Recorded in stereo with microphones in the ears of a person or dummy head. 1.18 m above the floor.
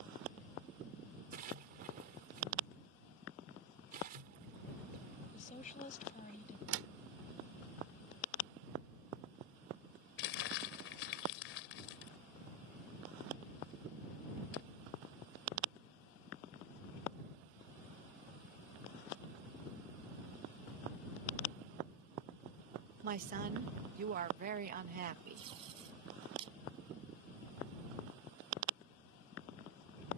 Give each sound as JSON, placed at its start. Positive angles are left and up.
{"t": 1.3, "sound": "a splash", "side_deg": -45}
{"t": 5.3, "sound": "a woman speaking", "side_deg": 45}
{"t": 6.7, "sound": "a door slam", "side_deg": -80}
{"t": 10.2, "sound": "crumpling", "side_deg": 55}
{"t": 23.0, "sound": "a woman speaking", "side_deg": -45}
{"t": 25.4, "sound": "tape being pulled", "side_deg": -35}